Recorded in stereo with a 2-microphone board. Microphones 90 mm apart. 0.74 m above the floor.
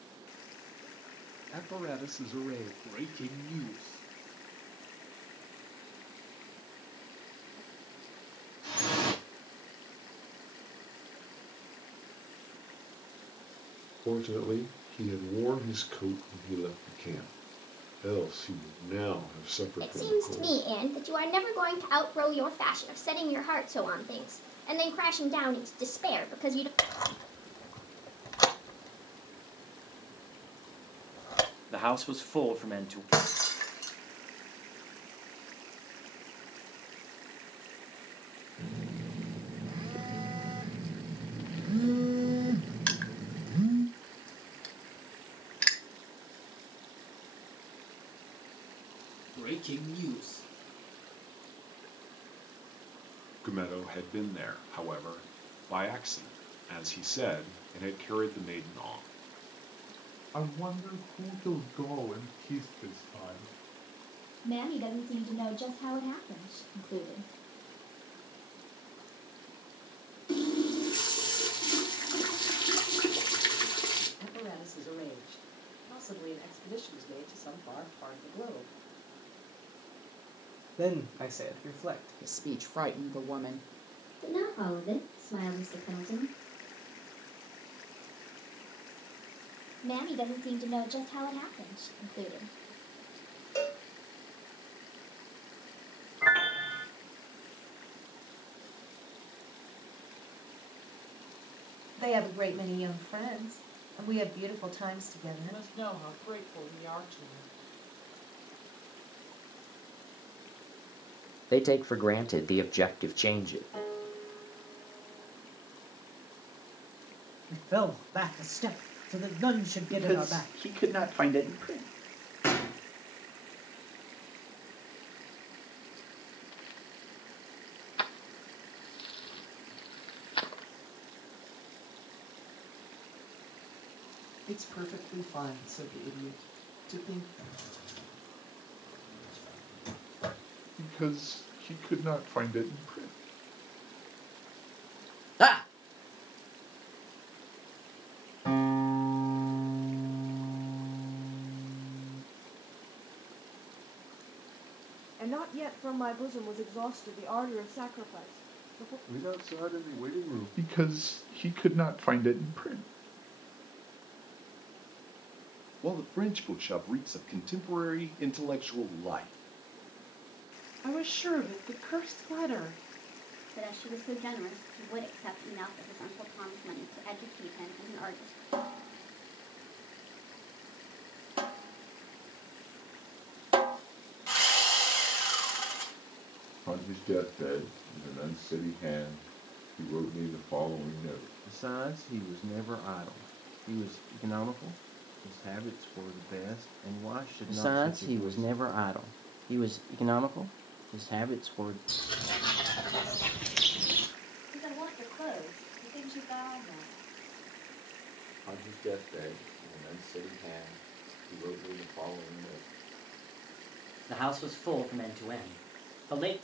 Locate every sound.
1.5 s a man speaking: 15° left (ahead or behind), 0.9 m; by 2.7 s 25° right (ahead or behind), 1.0 m
2.8 s a man speaking: 15° left (ahead or behind), 0.8 m
8.6 s dripping: 45° left (ahead or behind), 5 m
14.1 s a man speaking: 5° right (ahead or behind), 1.8 m
19.8 s a woman speaking: 35° left (ahead or behind), 1.3 m
26.8 s a camera shutter: 40° left (ahead or behind), 0.7 m
31.7 s a man speaking: 5° right (ahead or behind), 1.0 m
33.1 s breaking glass: 35° left (ahead or behind), 1.0 m
38.6 s a phone buzzing: 55° right (ahead or behind), 0.6 m
42.9 s crushing: 15° left (ahead or behind), 1.0 m
49.4 s a man speaking: 65° left (ahead or behind), 6 m
53.4 s a man speaking: 10° right (ahead or behind), 1.3 m
60.3 s a man speaking: 25° left (ahead or behind), 1.2 m
64.4 s a woman speaking: 60° left (ahead or behind), 1.4 m
70.3 s a running tap: 50° left (ahead or behind), 0.9 m
74.2 s a man speaking: 45° left (ahead or behind), 3 m
80.8 s a man speaking: 30° right (ahead or behind), 1.1 m
82.2 s a woman speaking: 40° right (ahead or behind), 0.8 m
84.2 s a woman speaking: 60° left (ahead or behind), 2.5 m
89.8 s a woman speaking: 55° left (ahead or behind), 1.6 m
93.5 s a cowbell: 30° left (ahead or behind), 1.2 m
96.2 s a piano: 20° right (ahead or behind), 1.2 m
102.0 s a woman speaking: 65° right (ahead or behind), 1.7 m
105.4 s a woman speaking: 65° left (ahead or behind), 3 m
111.5 s a man speaking: 40° left (ahead or behind), 0.7 m
113.7 s a piano: 65° left (ahead or behind), 5 m
117.5 s a man speaking: 35° right (ahead or behind), 1.0 m
119.9 s a man speaking: 15° right (ahead or behind), 1.5 m
122.4 s a gunshot: 25° left (ahead or behind), 1.1 m
128.0 s keys jangling: 65° left (ahead or behind), 0.6 m
134.5 s a woman speaking: 45° left (ahead or behind), 4 m
137.4 s a drawer: 55° left (ahead or behind), 2.5 m
140.8 s a man speaking: centre (ahead or behind), 1.2 m
145.4 s a shout: 10° left (ahead or behind), 0.5 m
148.4 s a guitar: 55° left (ahead or behind), 5 m
155.2 s a woman speaking: 5° right (ahead or behind), 0.7 m
159.1 s a man speaking: 45° right (ahead or behind), 1.2 m
160.6 s a man speaking: 15° right (ahead or behind), 0.7 m
165.8 s a man speaking: 15° right (ahead or behind), 1.1 m
170.8 s a woman speaking: 10° left (ahead or behind), 1.7 m
173.6 s a woman speaking: 20° left (ahead or behind), 1.2 m
178.5 s a cupboard door: 70° right (ahead or behind), 0.8 m
184.3 s sawing: 30° left (ahead or behind), 2 m
186.7 s a man speaking: 25° left (ahead or behind), 1.3 m
191.4 s a man speaking: 30° right (ahead or behind), 0.7 m
197.5 s a man speaking: 55° right (ahead or behind), 0.7 m
201.9 s footsteps: 65° left (ahead or behind), 1.6 m; by 204.1 s 30° right (ahead or behind), 0.8 m
204.5 s a woman speaking: 50° left (ahead or behind), 5.5 m
208.5 s a man speaking: 35° right (ahead or behind), 1.6 m
214.1 s a man speaking: 5° right (ahead or behind), 1.5 m